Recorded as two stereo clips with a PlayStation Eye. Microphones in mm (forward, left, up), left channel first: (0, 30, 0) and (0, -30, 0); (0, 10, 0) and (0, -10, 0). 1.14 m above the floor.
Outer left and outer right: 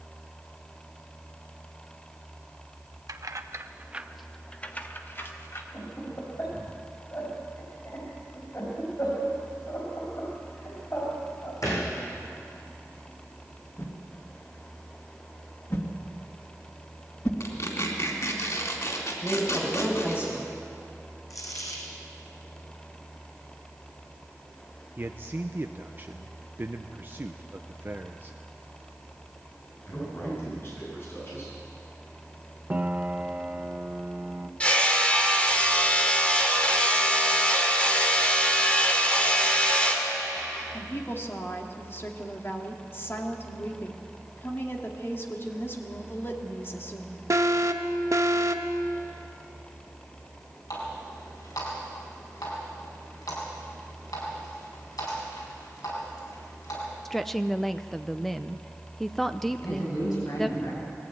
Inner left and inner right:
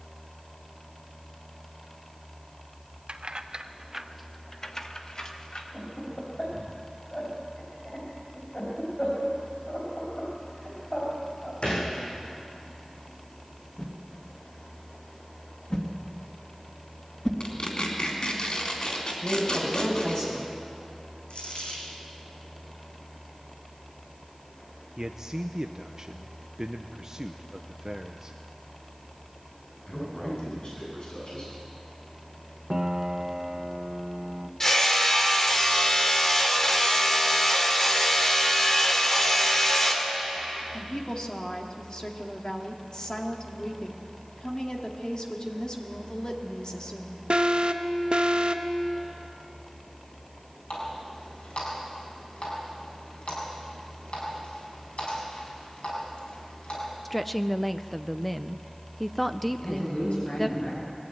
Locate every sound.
3.1 s keys jangling: 70° right (ahead or behind), 1.1 m; by 5.6 s 45° left (ahead or behind), 1.9 m
5.7 s laughter: 40° left (ahead or behind), 3.5 m
11.6 s a thud: 60° left (ahead or behind), 8.5 m
13.8 s a whoosh: 45° left (ahead or behind), 2.5 m
17.4 s tearing paper: 50° left (ahead or behind), 3.5 m
19.2 s a man speaking: 40° left (ahead or behind), 7.5 m
21.3 s a dropped coin: 60° left (ahead or behind), 3 m
25.0 s a man speaking: 35° right (ahead or behind), 0.7 m
29.9 s a man speaking: 45° left (ahead or behind), 8.5 m
32.7 s a piano: 25° right (ahead or behind), 0.6 m
34.6 s hammering: 20° left (ahead or behind), 2.0 m
40.7 s a woman speaking: 40° left (ahead or behind), 2 m
47.3 s an alarm: 55° right (ahead or behind), 0.8 m
50.7 s a running tap: 80° left, 6 m
57.0 s a woman speaking: 5° left (ahead or behind), 0.5 m
59.5 s a man speaking: 85° left, 9.5 m